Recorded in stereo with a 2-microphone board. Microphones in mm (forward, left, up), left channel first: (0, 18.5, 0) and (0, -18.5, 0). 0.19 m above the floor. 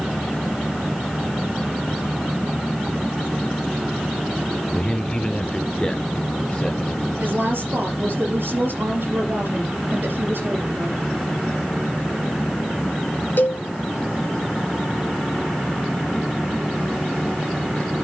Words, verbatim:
Him, even after death, said. His last thought was that Lucille's arms were about him and that he was holding her.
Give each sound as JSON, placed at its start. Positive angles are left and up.
{"t": 4.7, "sound": "a man speaking", "side_deg": 20, "distance_m": 1.5}
{"t": 7.2, "sound": "a woman speaking", "side_deg": -65, "distance_m": 4.0}
{"t": 13.4, "sound": "a cowbell", "side_deg": 55, "distance_m": 3.5}